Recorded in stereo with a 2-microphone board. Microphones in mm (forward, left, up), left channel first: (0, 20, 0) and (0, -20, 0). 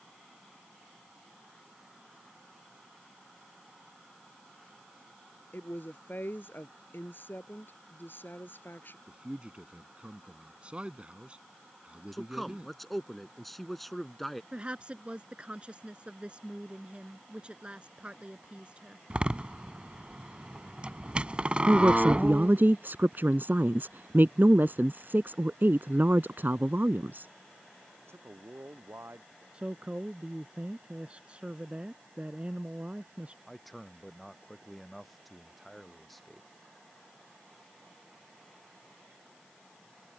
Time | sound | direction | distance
5.5 | a woman speaking | 60° left (ahead or behind) | ?
9.1 | a man speaking | 30° right (ahead or behind) | ?
12.1 | a man speaking | centre (ahead or behind) | ?
14.5 | a woman speaking | 35° right (ahead or behind) | ?
19.1 | a door slam | 30° right (ahead or behind) | ?
21.7 | a woman speaking | 55° right (ahead or behind) | ?
28.0 | a man speaking | 85° right | ?
29.5 | a man speaking | 35° right (ahead or behind) | ?
33.5 | a man speaking | 5° left (ahead or behind) | ?